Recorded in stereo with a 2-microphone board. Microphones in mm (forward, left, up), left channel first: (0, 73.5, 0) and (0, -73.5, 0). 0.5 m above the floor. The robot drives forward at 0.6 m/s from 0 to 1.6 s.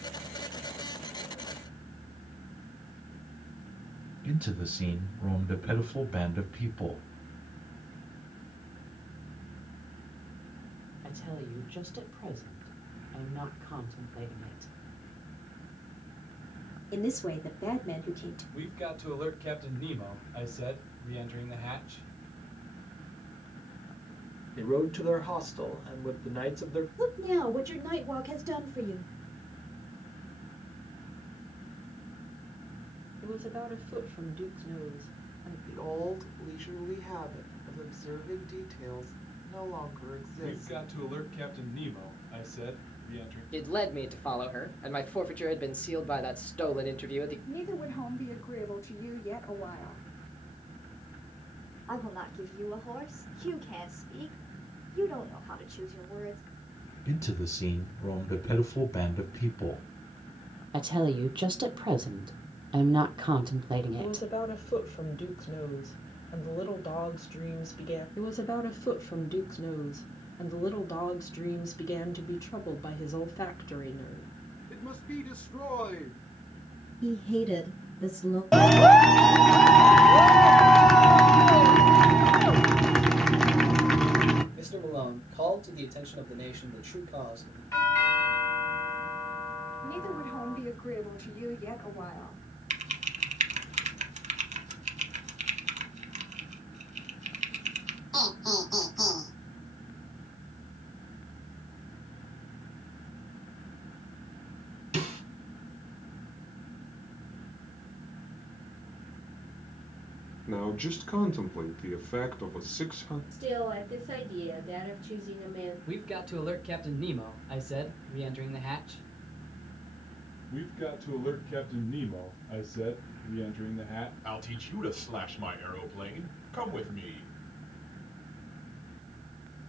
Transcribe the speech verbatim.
Into the scene roamed a pitiful band of people. I tell you, just at present, I am not contemplating it. In this way, the bad men who came to... We've got to alert Captain Nemo, I said, re-entering the hatch. They rode to their hostel, and with the knights of their... Look now what your night walk has done for you. It was about a foot from Duke's nose. And the old, leisurely habit of observing details no longer exists. We've got to alert Captain Nemo, I said, re-entering. It led me to follow her, and my forfeiture had been sealed by that stolen interview at the... Neither would home be agreeable to you yet a while. I will not give you a horse. You can't speak. You don't know how to choose your words. Into the scene roamed a pitiful band of people. I tell you, just at present, I am not contemplating it. It was about a foot from Duke's nose, and the little dog's dreams began... It was about a foot from Duke's nose, and the little dog's dreams began to be troubled by his olfactory nerve. It must be destroyed! He hated this local... Mister Malone called to the attention of the nation the true cause of the... Neither would home be agreeable to you yet a while. Now just contemplate the effect of a six hundred... Still, at this idea, that of choosing a man... We've got to alert Captain Nemo, I said, re-entering the hatch. We've got to alert Captain Nemo, I said, re-entering the hatch. I'll teach you to slash my aeroplane. Come with me.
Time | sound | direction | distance
4.2 | a man speaking | 10° right (ahead or behind) | 2.5 m
11.0 | a woman speaking | 15° right (ahead or behind) | 1.3 m
16.9 | a woman speaking | 20° left (ahead or behind) | 1.1 m
18.5 | a man speaking | 20° right (ahead or behind) | 3 m
24.6 | a man speaking | centre (ahead or behind) | 3.5 m
27.0 | a woman speaking | 25° right (ahead or behind) | 1.4 m
33.2 | a woman speaking | 10° right (ahead or behind) | 1.0 m
35.7 | a woman speaking | centre (ahead or behind) | 4 m
40.4 | a man speaking | 5° right (ahead or behind) | 3.5 m
43.5 | a man speaking | 10° left (ahead or behind) | 0.9 m
47.5 | a woman speaking | 20° left (ahead or behind) | 1.0 m
51.9 | a woman speaking | centre (ahead or behind) | 4 m
57.0 | a man speaking | 25° left (ahead or behind) | 1.8 m
60.7 | a woman speaking | 35° right (ahead or behind) | 0.8 m
64.0 | a woman speaking | 30° left (ahead or behind) | 1.4 m
68.2 | a woman speaking | 25° left (ahead or behind) | 0.8 m
74.7 | a man speaking | 10° left (ahead or behind) | 0.7 m
77.0 | a woman speaking | 5° left (ahead or behind) | 3.5 m
78.5 | a clap | centre (ahead or behind) | 0.5 m
84.5 | a man speaking | 40° right (ahead or behind) | 1.6 m
87.7 | a doorbell | 20° left (ahead or behind) | 1.3 m
89.8 | a woman speaking | 15° left (ahead or behind) | 2 m
92.7 | typing on a keyboard | 55° right (ahead or behind) | 0.6 m
98.1 | laughter | centre (ahead or behind) | 3 m
104.9 | a snare drum | 50° right (ahead or behind) | 1.8 m
110.5 | a man speaking | 10° left (ahead or behind) | 1.1 m
113.3 | a woman speaking | 45° right (ahead or behind) | 1.4 m
115.9 | a man speaking | 5° right (ahead or behind) | 1.2 m
120.5 | a man speaking | 5° left (ahead or behind) | 3 m
124.2 | a man speaking | 5° right (ahead or behind) | 2.5 m